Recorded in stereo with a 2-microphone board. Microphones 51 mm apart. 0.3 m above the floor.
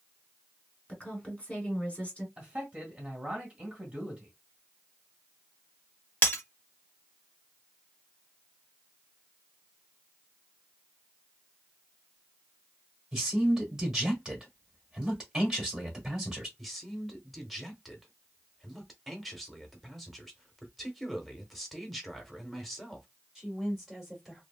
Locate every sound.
0.9 s a woman speaking: 25° left (ahead or behind), 1.5 m
2.4 s a man speaking: 20° right (ahead or behind), 1.7 m
6.2 s breaking glass: 35° left (ahead or behind), 1.2 m
13.1 s a man speaking: 10° right (ahead or behind), 1.6 m
16.6 s a man speaking: centre (ahead or behind), 0.9 m
23.4 s a woman speaking: 5° right (ahead or behind), 1.5 m